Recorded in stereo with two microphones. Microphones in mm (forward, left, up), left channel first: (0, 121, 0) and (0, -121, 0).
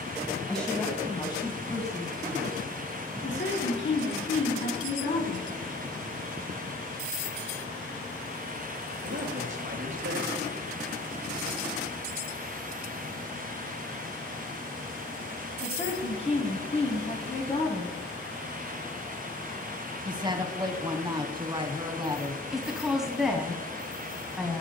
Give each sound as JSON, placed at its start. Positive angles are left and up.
{"t": 0.5, "sound": "a woman speaking", "side_deg": 0, "distance_m": 1.3}
{"t": 3.2, "sound": "a woman speaking", "side_deg": 55, "distance_m": 2.5}
{"t": 9.0, "sound": "a man speaking", "side_deg": -60, "distance_m": 2.5}
{"t": 15.6, "sound": "a woman speaking", "side_deg": 25, "distance_m": 1.5}
{"t": 20.1, "sound": "a woman speaking", "side_deg": -20, "distance_m": 1.1}
{"t": 22.5, "sound": "a woman speaking", "side_deg": 0, "distance_m": 1.0}